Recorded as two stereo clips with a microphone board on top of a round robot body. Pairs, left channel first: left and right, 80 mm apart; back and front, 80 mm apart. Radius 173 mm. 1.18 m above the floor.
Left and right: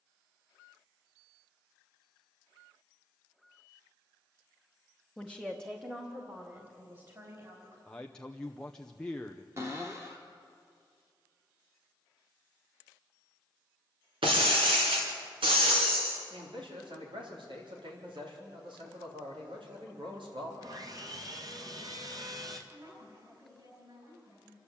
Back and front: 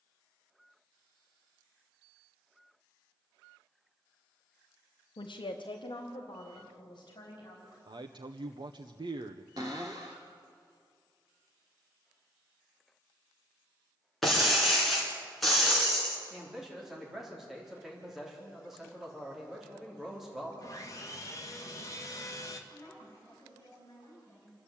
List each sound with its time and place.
5.2 s a woman speaking: straight behind, 1.0 m; by 7.8 s 140° right, 4.5 m
7.9 s a man speaking: 10° left, 0.8 m
9.6 s a cupboard door: 35° right, 0.8 m
14.2 s breaking glass: 90° right, 2.5 m
16.3 s a man speaking: 85° right, 4 m
20.6 s sawing: 130° right, 1.8 m
22.7 s a woman speaking: 130° right, 9 m